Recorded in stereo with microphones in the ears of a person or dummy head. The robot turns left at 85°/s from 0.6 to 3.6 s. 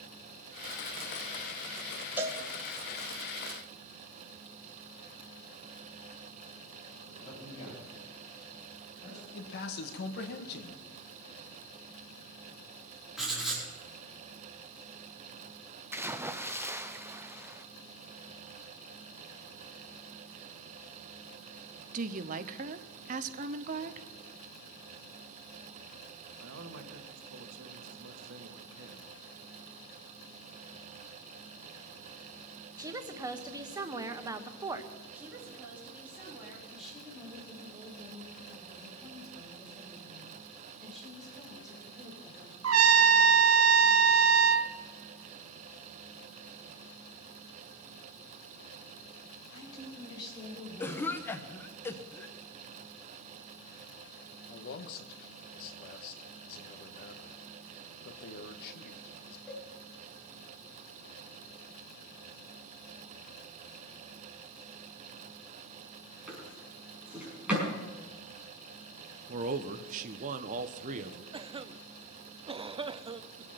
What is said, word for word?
It passes comprehension. Do you like her? Asked Ermengarde. I honor my country's public servants as much as anyone can. She was supposed to be somewhere about the fort. She was supposed to be somewhere, and she remembered in the old days and she was going to the field. I don't understand the How long such conflicts last is another matter, but they are achieved. Moreover, she won all three of them.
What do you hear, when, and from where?
2.2 s a cowbell: 10° right (ahead or behind), 1.0 m; by 2.4 s 30° right (ahead or behind), 1.0 m
7.1 s a man speaking: 30° left (ahead or behind), 8.5 m
9.3 s a man speaking: 65° left (ahead or behind), 1.5 m
13.2 s writing: centre (ahead or behind), 5 m
15.9 s a splash: 15° right (ahead or behind), 0.6 m
21.9 s a woman speaking: 45° right (ahead or behind), 0.8 m
26.4 s a man speaking: 70° right (ahead or behind), 1.5 m
32.8 s a woman speaking: 20° right (ahead or behind), 1.1 m
35.1 s a woman speaking: 10° right (ahead or behind), 4 m
36.7 s a woman speaking: centre (ahead or behind), 7 m
42.6 s a trumpet: 85° right, 0.8 m
49.5 s a woman speaking: 30° left (ahead or behind), 6.5 m
50.8 s a cough: 10° left (ahead or behind), 1.1 m
54.5 s a man speaking: 60° left (ahead or behind), 1.3 m
59.5 s a cowbell: 5° left (ahead or behind), 2.5 m
66.3 s a drawer: 5° right (ahead or behind), 5.5 m
69.3 s a man speaking: 40° right (ahead or behind), 1.0 m
71.3 s a cough: 30° right (ahead or behind), 0.5 m